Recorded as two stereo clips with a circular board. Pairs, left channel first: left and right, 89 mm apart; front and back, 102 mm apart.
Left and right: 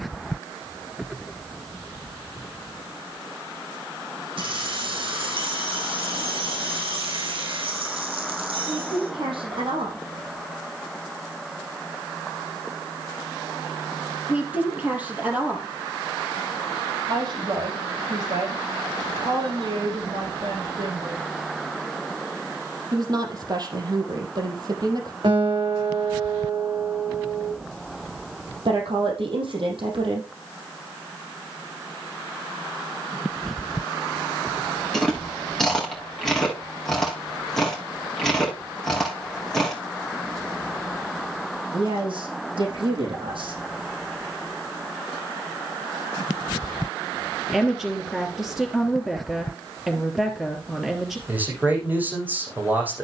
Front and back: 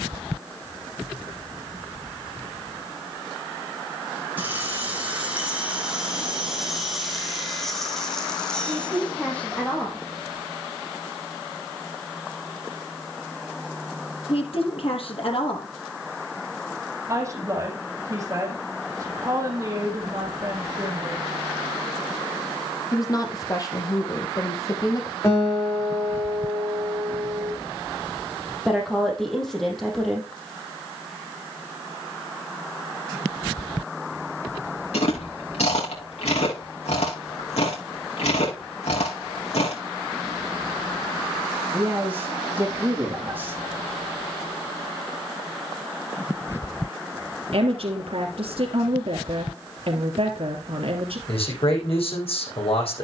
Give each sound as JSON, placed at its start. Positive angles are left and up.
{"t": 4.4, "sound": "keys jangling", "azimuth_deg": -110, "distance_m": 5.0}
{"t": 8.7, "sound": "a woman speaking", "azimuth_deg": -80, "distance_m": 5.0}
{"t": 14.3, "sound": "a woman speaking", "azimuth_deg": -20, "distance_m": 4.5}
{"t": 17.1, "sound": "a woman speaking", "azimuth_deg": -115, "distance_m": 5.5}
{"t": 22.9, "sound": "a woman speaking", "azimuth_deg": -50, "distance_m": 4.0}
{"t": 25.2, "sound": "a guitar", "azimuth_deg": -65, "distance_m": 8.5}
{"t": 28.6, "sound": "a woman speaking", "azimuth_deg": -90, "distance_m": 5.0}
{"t": 34.9, "sound": "chewing", "azimuth_deg": 5, "distance_m": 5.0}
{"t": 41.7, "sound": "a man speaking", "azimuth_deg": -110, "distance_m": 5.5}
{"t": 47.5, "sound": "a woman speaking", "azimuth_deg": 180, "distance_m": 3.0}
{"t": 51.3, "sound": "a man speaking", "azimuth_deg": -20, "distance_m": 7.0}